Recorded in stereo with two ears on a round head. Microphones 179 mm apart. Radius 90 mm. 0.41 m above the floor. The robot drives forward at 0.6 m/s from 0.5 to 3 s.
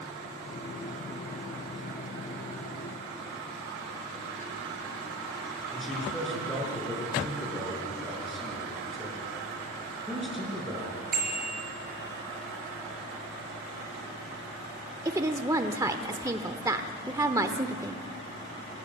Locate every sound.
5.7 s a man speaking: centre (ahead or behind), 6.5 m
11.1 s a bicycle bell: 50° right (ahead or behind), 6 m
15.1 s a woman speaking: 15° right (ahead or behind), 0.9 m